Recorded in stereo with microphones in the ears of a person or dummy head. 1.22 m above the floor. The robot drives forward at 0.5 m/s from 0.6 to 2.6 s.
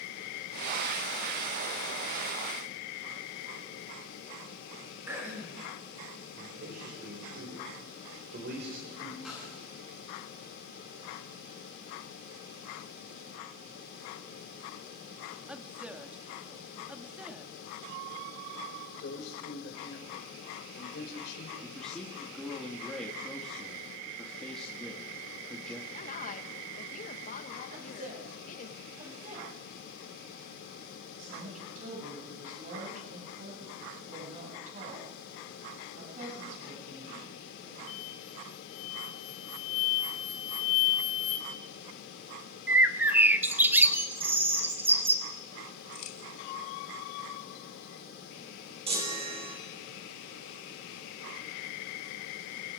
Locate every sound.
5.1 s throat clearing: 15° right (ahead or behind), 6 m
6.4 s a man speaking: 55° right (ahead or behind), 5.5 m
9.2 s a snare drum: 5° right (ahead or behind), 8.5 m
15.5 s a woman speaking: 5° right (ahead or behind), 1.9 m
18.9 s a man speaking: 70° left (ahead or behind), 5.5 m
21.6 s a man speaking: 10° left (ahead or behind), 2 m
25.9 s a woman speaking: 40° left (ahead or behind), 1.5 m
27.7 s a woman speaking: 45° right (ahead or behind), 6.5 m
31.2 s a woman speaking: 45° right (ahead or behind), 7.5 m
37.9 s an explosion: 80° left, 5 m
42.7 s a bird: 10° right (ahead or behind), 0.9 m
45.9 s a crack: 50° left (ahead or behind), 2.5 m
48.9 s a chime: 30° right (ahead or behind), 3 m